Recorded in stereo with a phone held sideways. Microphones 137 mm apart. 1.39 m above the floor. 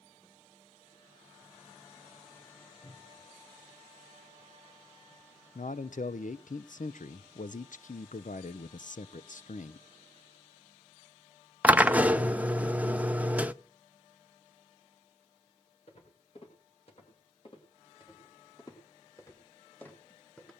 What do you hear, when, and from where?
2.8 s a cupboard door: 65° left (ahead or behind), 2.5 m
5.5 s a man speaking: 70° left (ahead or behind), 0.6 m
11.6 s a drill: 10° right (ahead or behind), 0.5 m
15.9 s footsteps: 50° left (ahead or behind), 5 m; by 20.5 s 5° left (ahead or behind), 3 m